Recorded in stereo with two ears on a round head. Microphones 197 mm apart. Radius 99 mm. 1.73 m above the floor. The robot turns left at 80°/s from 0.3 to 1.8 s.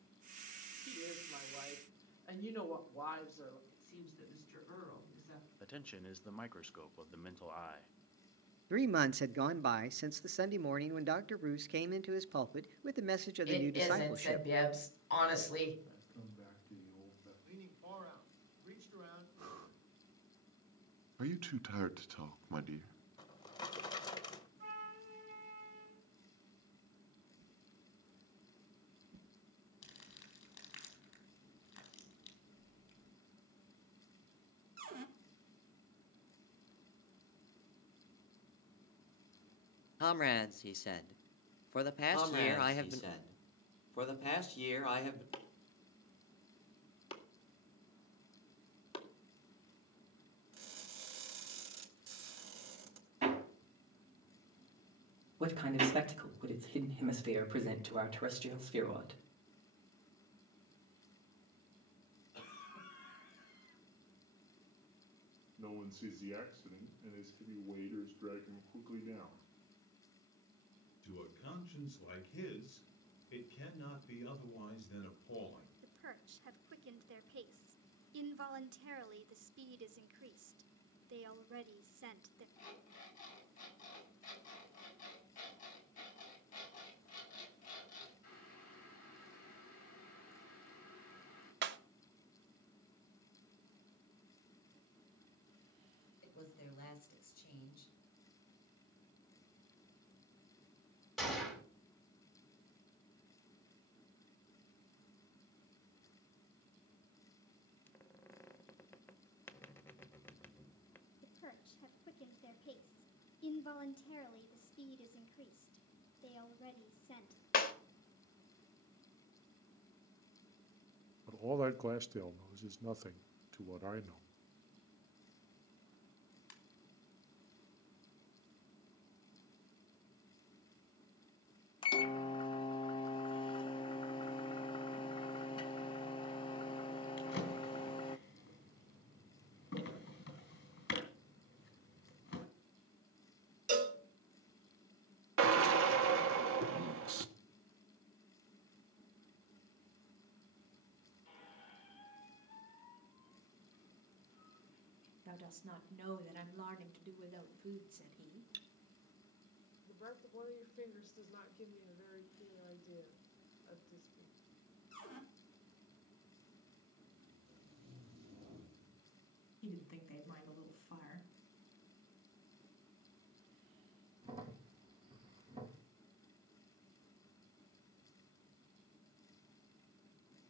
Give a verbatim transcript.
She is my wife. And you know what wives are, it seems that Mister Earl is a. Attention is the microscope of the mental eye. Three months had gone by since the Sunday morning when Doctor Bruce came into his pulpit with the message of the new discipleship. It isn't, said Bibbs. Honestly. Leaning far out, reached around. Are you too tired to talk, my dear? Comrades, he said, for the past Comrades, year I have he been... said, for the past year I have been... What kind of spectacle would its hidden hemisphere present to our terrestrial spheroid? No one sees the accident, and his heavy waders drag him quickly down. To a conscience like his, it cannot be otherwise than appalling. The perch have quickened their pace. Involuntarily the speed is increased. They already scent the... It was their last exchange. Have quickened their pace. Involuntarily the speed is increased. They already scent. But all that Glassdale knows is nothing to what I know. Thou dost not know that I'm larning to do without food, said he. The breath of one of your fingers does not give me a very clear idea of distance. He didn't think they'd mind a little fire.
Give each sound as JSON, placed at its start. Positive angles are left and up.
{"t": 0.9, "sound": "a woman speaking", "azimuth_deg": -120, "distance_m": 3.5}
{"t": 3.7, "sound": "a woman speaking", "side_deg": 50, "distance_m": 5.5}
{"t": 5.6, "sound": "a man speaking", "side_deg": 5, "distance_m": 0.8}
{"t": 8.7, "sound": "a man speaking", "side_deg": -45, "distance_m": 0.6}
{"t": 13.5, "sound": "a woman speaking", "side_deg": 50, "distance_m": 5.5}
{"t": 15.8, "sound": "a man speaking", "side_deg": 15, "distance_m": 3.5}
{"t": 17.4, "sound": "a man speaking", "side_deg": -80, "distance_m": 4.0}
{"t": 19.4, "sound": "breathing", "side_deg": -75, "distance_m": 2.0}
{"t": 21.2, "sound": "a man speaking", "side_deg": -80, "distance_m": 0.9}
{"t": 23.2, "sound": "a drawer", "side_deg": 20, "distance_m": 0.9}
{"t": 24.6, "sound": "a flute", "side_deg": -30, "distance_m": 1.2}
{"t": 27.4, "sound": "a whoosh", "side_deg": -45, "distance_m": 1.4}
{"t": 29.8, "sound": "crumpling", "side_deg": 60, "distance_m": 5.0}
{"t": 34.8, "sound": "a cupboard door", "side_deg": -45, "distance_m": 1.8}
{"t": 40.0, "sound": "a man speaking", "side_deg": 40, "distance_m": 0.6}
{"t": 42.1, "sound": "a man speaking", "side_deg": 30, "distance_m": 2.5}
{"t": 45.3, "sound": "chopping", "side_deg": 25, "distance_m": 2.0}
{"t": 50.5, "sound": "crushing", "side_deg": -65, "distance_m": 4.5}
{"t": 53.2, "sound": "hammering", "side_deg": -30, "distance_m": 4.0}
{"t": 55.4, "sound": "a man speaking", "side_deg": -25, "distance_m": 3.5}
{"t": 62.3, "sound": "a cough", "side_deg": 45, "distance_m": 6.5}
{"t": 65.6, "sound": "a man speaking", "side_deg": -20, "distance_m": 2.5}
{"t": 71.0, "sound": "a man speaking", "side_deg": 60, "distance_m": 6.0}
{"t": 75.8, "sound": "a woman speaking", "side_deg": -55, "distance_m": 0.9}
{"t": 82.6, "sound": "an alarm clock", "side_deg": 40, "distance_m": 9.0}
{"t": 88.2, "sound": "boiling", "side_deg": 45, "distance_m": 6.5}
{"t": 91.6, "sound": "breaking glass", "side_deg": -50, "distance_m": 1.2}
{"t": 96.2, "sound": "a woman speaking", "side_deg": 45, "distance_m": 6.0}
{"t": 101.2, "sound": "a gunshot", "side_deg": 0, "distance_m": 5.5}
{"t": 107.9, "sound": "a squeak", "side_deg": 10, "distance_m": 0.9}
{"t": 111.2, "sound": "a woman speaking", "side_deg": 25, "distance_m": 1.2}
{"t": 117.5, "sound": "breaking glass", "side_deg": 40, "distance_m": 1.8}
{"t": 121.3, "sound": "a man speaking", "side_deg": -15, "distance_m": 0.7}
{"t": 126.5, "sound": "a ringtone", "side_deg": 55, "distance_m": 3.5}
{"t": 131.8, "sound": "a microwave", "side_deg": 25, "distance_m": 0.5}
{"t": 137.2, "sound": "a drawer", "side_deg": 50, "distance_m": 3.0}
{"t": 143.7, "sound": "a cowbell", "side_deg": -40, "distance_m": 1.8}
{"t": 145.4, "sound": "a drill", "side_deg": -65, "distance_m": 1.4}
{"t": 151.2, "sound": "a squeak", "side_deg": 30, "distance_m": 5.5}
{"t": 155.2, "sound": "a woman speaking", "side_deg": -40, "distance_m": 3.0}
{"t": 158.5, "sound": "cutlery clinking", "side_deg": -15, "distance_m": 1.0}
{"t": 159.8, "sound": "a woman speaking", "side_deg": 35, "distance_m": 2.0}
{"t": 164.9, "sound": "a cupboard door", "side_deg": 40, "distance_m": 6.5}
{"t": 167.1, "sound": "tape being pulled", "side_deg": -25, "distance_m": 4.5}
{"t": 169.6, "sound": "a woman speaking", "side_deg": 55, "distance_m": 3.0}
{"t": 174.2, "sound": "a crack", "side_deg": -25, "distance_m": 2.5}